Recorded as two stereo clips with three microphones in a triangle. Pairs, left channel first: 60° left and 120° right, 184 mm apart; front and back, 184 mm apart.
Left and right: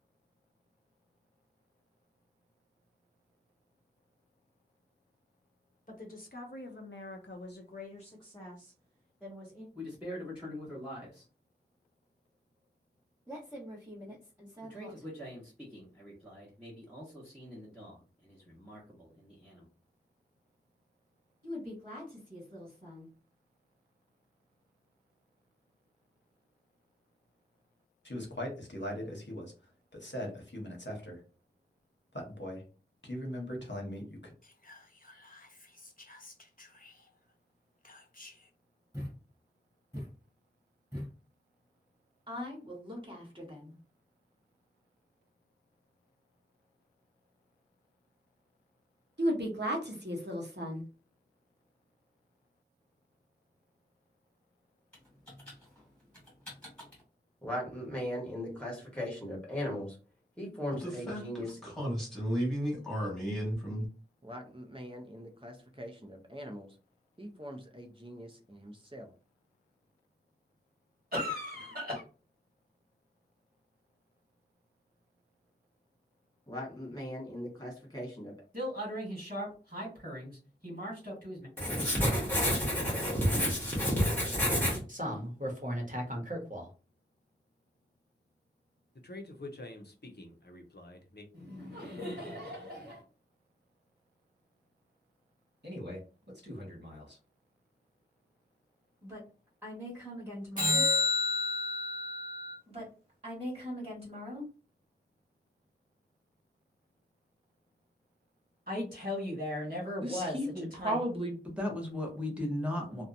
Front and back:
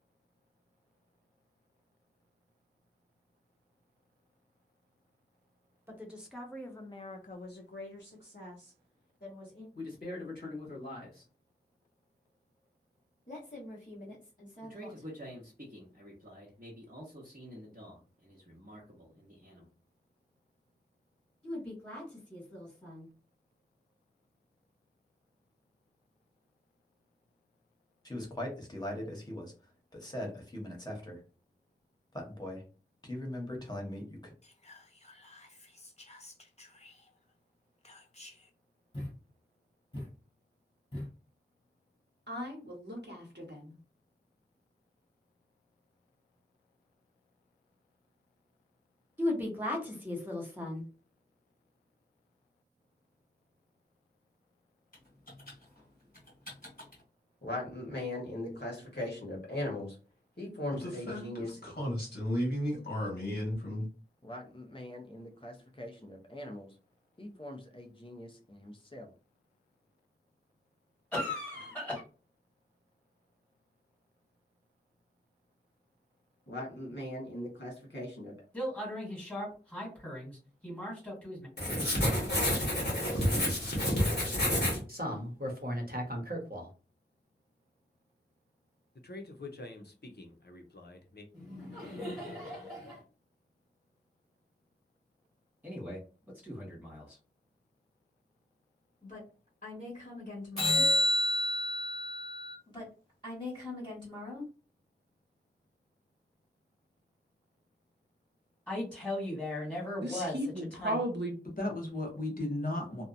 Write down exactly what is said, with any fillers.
But the discovery of America was a greater success than was in... We despaired of returning with our lives. Let simmer a few minutes and serve. The trait of which I am speaking, I replied, may be also seen in the dog, and is remarkable in the animal. You would be glad to see his little son. She was quite as delighted as he was, but said a few minutes after, "But boy, do you remember telling me you could..." You know your life is just a dream, don't you? I will look after them. You would be glad to see his little son. Like man in the classification of animals, he forms the a fact genius. Of Coniston leaving the army and from like man in the classification of animals, he forms a genius in himself. Like man in the classification of still uttering his sharp, high purrings, he marched up to his men. Some were for an attack on Kirkwall. The trait of which I am speaking, I replied, may... Anyway, what's two hundred miles? But I may come again tomorrow. But I may come again tomorrow. I tell you, there never was such a time. Probably, but that was what we did not want.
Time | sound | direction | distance
5.9 | a woman speaking | 100° left | 0.9 m
9.8 | a man speaking | 30° right | 1.5 m
13.3 | a woman speaking | 40° right | 1.0 m
14.6 | a man speaking | 155° left | 0.7 m
21.4 | a woman speaking | 85° right | 1.6 m
28.1 | a man speaking | 70° left | 0.9 m
34.4 | whispering | 40° left | 0.5 m
38.9 | a thud | 50° right | 1.8 m
42.3 | a woman speaking | straight behind | 0.9 m
49.2 | a woman speaking | 100° right | 0.7 m
54.9 | typing on a keyboard | 20° right | 1.8 m
57.4 | a man speaking | 25° right | 1.2 m
60.7 | a man speaking | 30° right | 1.5 m
64.2 | a man speaking | 55° right | 0.6 m
71.1 | a cough | 80° right | 1.5 m
76.5 | a man speaking | 10° right | 1.3 m
78.5 | a man speaking | 80° right | 1.6 m
81.6 | writing | 20° right | 1.0 m
84.9 | a man speaking | 155° right | 0.8 m
89.0 | a man speaking | 30° left | 0.6 m
91.3 | laughter | 90° right | 1.3 m
95.6 | a man speaking | 100° right | 1.2 m
99.0 | a woman speaking | 40° right | 1.3 m
100.6 | a bell | 90° right | 1.6 m
102.7 | a woman speaking | 65° right | 1.4 m
108.7 | a woman speaking | 80° right | 1.6 m
110.0 | a woman speaking | 175° right | 0.6 m
111.5 | a woman speaking | 35° right | 0.8 m